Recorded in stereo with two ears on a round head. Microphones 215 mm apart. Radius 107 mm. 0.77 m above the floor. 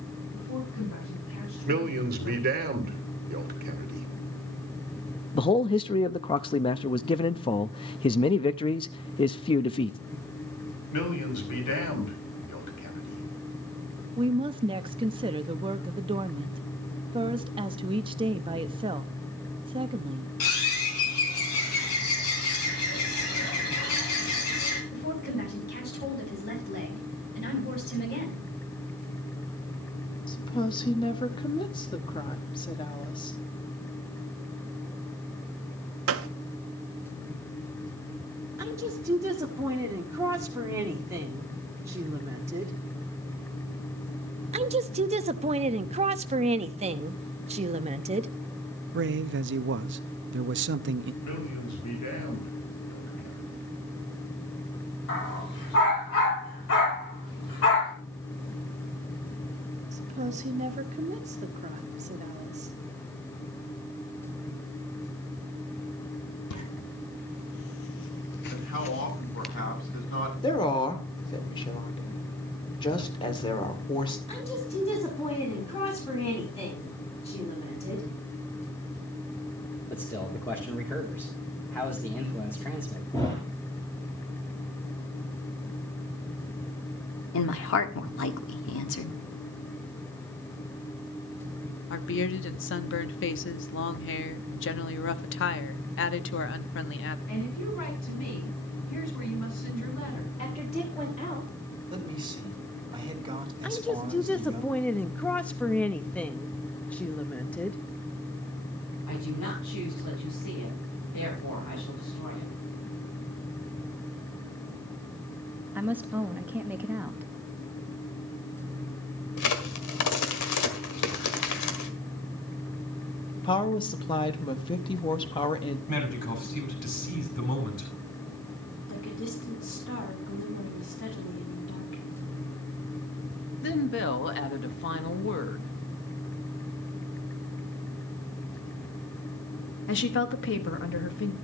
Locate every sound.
0.3 s a woman speaking: 80° left, 6.5 m
1.6 s a man speaking: 40° right (ahead or behind), 2.5 m
5.3 s a man speaking: 20° left (ahead or behind), 0.5 m
10.9 s a man speaking: 80° left, 4.5 m
14.2 s a woman speaking: 20° right (ahead or behind), 0.6 m
20.4 s a bird: 65° left (ahead or behind), 4 m
24.9 s a woman speaking: 40° left (ahead or behind), 7 m
30.3 s a woman speaking: 20° left (ahead or behind), 1.1 m
36.1 s a gunshot: 55° right (ahead or behind), 0.8 m
38.6 s a woman speaking: 10° right (ahead or behind), 1.6 m
44.5 s a woman speaking: 25° right (ahead or behind), 0.8 m
48.9 s a man speaking: 45° right (ahead or behind), 0.5 m
51.2 s a man speaking: 70° left (ahead or behind), 3.5 m
55.1 s a dog barking: 60° left (ahead or behind), 9.5 m
59.9 s a woman speaking: 30° right (ahead or behind), 1.3 m
66.5 s footsteps: 65° left (ahead or behind), 2 m; by 69.5 s centre (ahead or behind), 0.8 m
68.5 s a man speaking: 55° left (ahead or behind), 7 m
70.4 s a woman speaking: 20° left (ahead or behind), 1.9 m
74.3 s a woman speaking: 25° left (ahead or behind), 7.5 m
79.9 s a man speaking: 10° left (ahead or behind), 2.5 m
83.1 s a thud: 15° left (ahead or behind), 4 m
87.3 s a woman speaking: 55° left (ahead or behind), 1.5 m
91.9 s a woman speaking: 50° left (ahead or behind), 0.9 m
97.3 s a woman speaking: 75° left (ahead or behind), 9 m
100.4 s a woman speaking: 25° left (ahead or behind), 3 m
101.9 s a man speaking: 20° right (ahead or behind), 2 m
103.6 s a woman speaking: 5° left (ahead or behind), 0.5 m
109.1 s a woman speaking: 80° left, 7.5 m
115.8 s a woman speaking: 5° right (ahead or behind), 0.9 m
119.4 s a crack: 80° left, 1.7 m
123.4 s a woman speaking: 20° left (ahead or behind), 1.1 m
125.9 s a man speaking: 40° left (ahead or behind), 5.5 m
128.9 s a woman speaking: 55° left (ahead or behind), 6 m
133.6 s a woman speaking: 45° left (ahead or behind), 1.2 m
139.9 s a woman speaking: 50° left (ahead or behind), 1.2 m